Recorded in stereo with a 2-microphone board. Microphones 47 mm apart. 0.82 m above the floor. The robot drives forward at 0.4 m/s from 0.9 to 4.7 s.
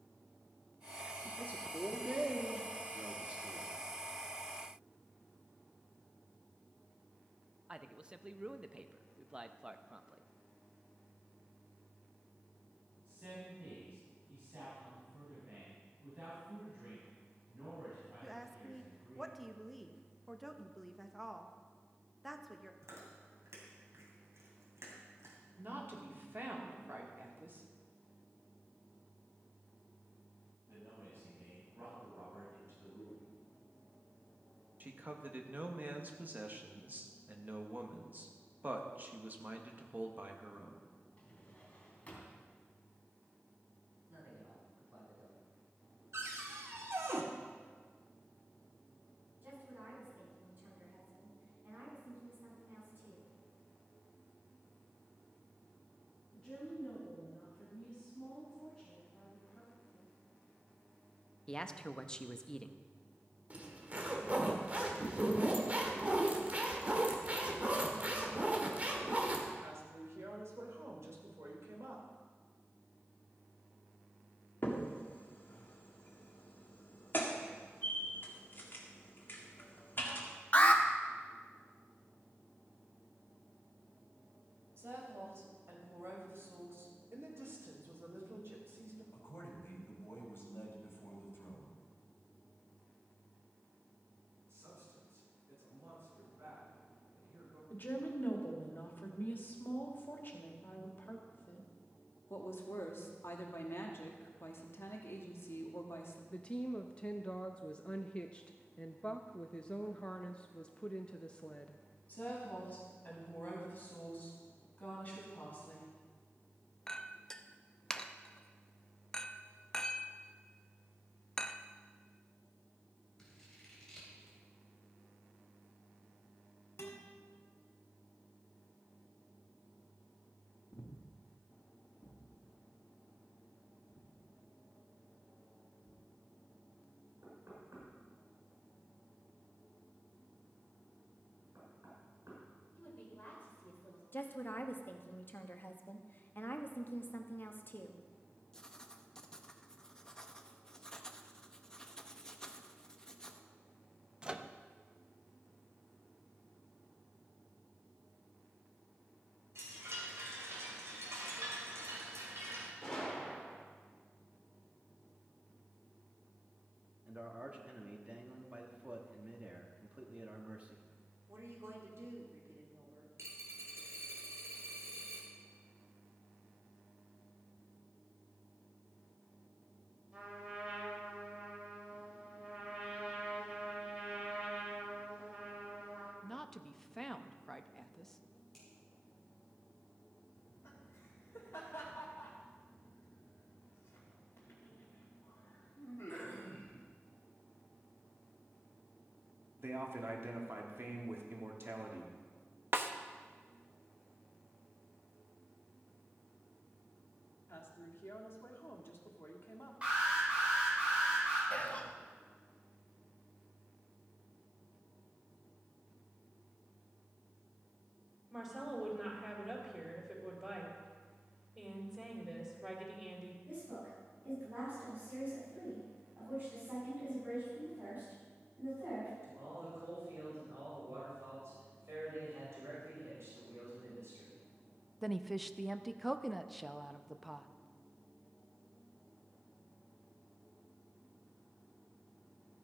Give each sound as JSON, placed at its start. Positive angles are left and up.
{"t": 1.4, "sound": "a man speaking", "side_deg": -45, "distance_m": 1.3}
{"t": 7.7, "sound": "a man speaking", "side_deg": -20, "distance_m": 0.5}
{"t": 13.1, "sound": "a man speaking", "side_deg": -40, "distance_m": 5.0}
{"t": 18.2, "sound": "a woman speaking", "side_deg": 0, "distance_m": 0.8}
{"t": 22.8, "sound": "chewing", "side_deg": -80, "distance_m": 3.0}
{"t": 25.6, "sound": "a woman speaking", "side_deg": -50, "distance_m": 2.0}
{"t": 30.7, "sound": "a man speaking", "side_deg": -65, "distance_m": 6.0}
{"t": 34.8, "sound": "a man speaking", "side_deg": -40, "distance_m": 1.2}
{"t": 41.2, "sound": "a drawer", "side_deg": 25, "distance_m": 3.0}
{"t": 44.1, "sound": "a man speaking", "side_deg": -45, "distance_m": 6.0}
{"t": 46.1, "sound": "a cupboard door", "side_deg": -80, "distance_m": 1.4}
{"t": 49.4, "sound": "a woman speaking", "side_deg": -45, "distance_m": 6.0}
{"t": 56.3, "sound": "a woman speaking", "side_deg": 10, "distance_m": 5.0}
{"t": 61.5, "sound": "a man speaking", "side_deg": 20, "distance_m": 0.7}
{"t": 63.5, "sound": "a zipper", "side_deg": -35, "distance_m": 1.5}
{"t": 69.6, "sound": "a woman speaking", "side_deg": -75, "distance_m": 2.5}
{"t": 74.6, "sound": "a crack", "side_deg": 45, "distance_m": 2.0}
{"t": 80.5, "sound": "an alarm", "side_deg": 35, "distance_m": 1.1}
{"t": 84.8, "sound": "a woman speaking", "side_deg": -65, "distance_m": 3.5}
{"t": 87.1, "sound": "a woman speaking", "side_deg": -65, "distance_m": 2.5}
{"t": 89.1, "sound": "a man speaking", "side_deg": 50, "distance_m": 4.0}
{"t": 94.5, "sound": "a man speaking", "side_deg": -65, "distance_m": 6.5}
{"t": 97.7, "sound": "a woman speaking", "side_deg": 45, "distance_m": 1.9}
{"t": 102.3, "sound": "a woman speaking", "side_deg": 60, "distance_m": 1.2}
{"t": 106.3, "sound": "a woman speaking", "side_deg": 20, "distance_m": 0.6}
{"t": 112.1, "sound": "a woman speaking", "side_deg": 30, "distance_m": 5.5}
{"t": 116.9, "sound": "a clink", "side_deg": 15, "distance_m": 0.6}
{"t": 123.2, "sound": "scissors", "side_deg": 10, "distance_m": 4.0}
{"t": 126.8, "sound": "a guitar", "side_deg": 70, "distance_m": 1.9}
{"t": 130.7, "sound": "breathing", "side_deg": 55, "distance_m": 1.0}
{"t": 137.2, "sound": "knocking", "side_deg": -80, "distance_m": 6.0}
{"t": 142.8, "sound": "a woman speaking", "side_deg": 30, "distance_m": 4.0}
{"t": 144.1, "sound": "a woman speaking", "side_deg": 50, "distance_m": 1.0}
{"t": 148.5, "sound": "writing", "side_deg": 15, "distance_m": 0.8}
{"t": 154.2, "sound": "a microwave", "side_deg": -20, "distance_m": 0.6}
{"t": 159.6, "sound": "a chime", "side_deg": -75, "distance_m": 2.5}
{"t": 162.8, "sound": "a gunshot", "side_deg": 15, "distance_m": 2.5}
{"t": 167.1, "sound": "a man speaking", "side_deg": -30, "distance_m": 1.3}
{"t": 171.3, "sound": "a woman speaking", "side_deg": -70, "distance_m": 2.5}
{"t": 173.2, "sound": "a dropped coin", "side_deg": -80, "distance_m": 3.5}
{"t": 180.1, "sound": "a trumpet", "side_deg": -25, "distance_m": 3.0}
{"t": 186.2, "sound": "a woman speaking", "side_deg": 5, "distance_m": 0.6}
{"t": 188.5, "sound": "a finger snap", "side_deg": 5, "distance_m": 6.5}
{"t": 190.3, "sound": "laughter", "side_deg": 50, "distance_m": 2.5}
{"t": 196.1, "sound": "throat clearing", "side_deg": 35, "distance_m": 5.5}
{"t": 199.6, "sound": "a man speaking", "side_deg": -55, "distance_m": 1.7}
{"t": 202.7, "sound": "a snare drum", "side_deg": -50, "distance_m": 0.7}
{"t": 207.5, "sound": "a woman speaking", "side_deg": 60, "distance_m": 1.7}
{"t": 209.8, "sound": "an alarm", "side_deg": -25, "distance_m": 5.0}
{"t": 211.5, "sound": "whispering", "side_deg": 35, "distance_m": 1.3}
{"t": 218.3, "sound": "a woman speaking", "side_deg": -5, "distance_m": 2.5}
{"t": 223.5, "sound": "a woman speaking", "side_deg": -45, "distance_m": 6.0}
{"t": 229.2, "sound": "a man speaking", "side_deg": -75, "distance_m": 4.5}
{"t": 235.0, "sound": "a woman speaking", "side_deg": 0, "distance_m": 0.5}